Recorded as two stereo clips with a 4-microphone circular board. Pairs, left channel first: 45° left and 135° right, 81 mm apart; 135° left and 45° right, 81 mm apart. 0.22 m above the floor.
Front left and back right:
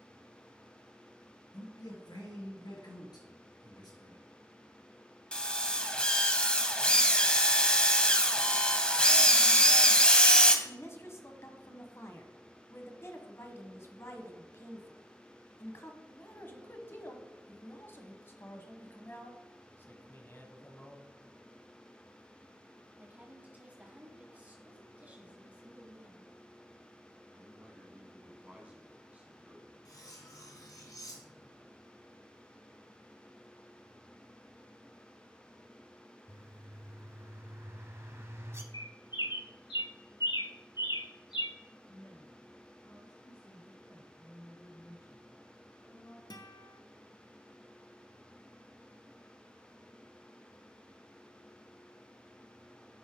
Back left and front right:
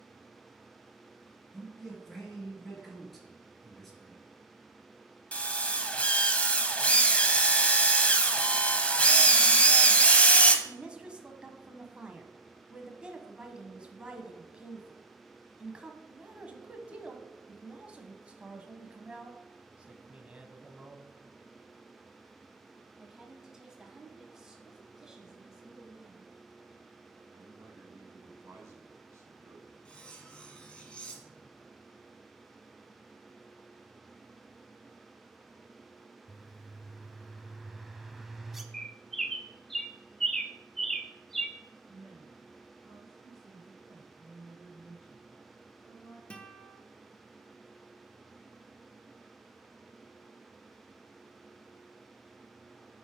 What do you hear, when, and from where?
1.5 s a man speaking: 45° left, 3 m
5.3 s a drill: 100° left, 0.7 m
10.7 s a woman speaking: 25° left, 1.2 m
16.1 s a man speaking: 15° left, 1.1 m
23.0 s a woman speaking: 115° right, 1.0 m
27.3 s a man speaking: 70° right, 1.6 m
29.9 s cutlery clinking: 60° left, 1.4 m
36.3 s a bird: 130° right, 0.7 m
38.7 s a bird: 50° left, 0.8 m
41.9 s a woman speaking: 45° left, 2 m
46.3 s a guitar: 60° left, 0.8 m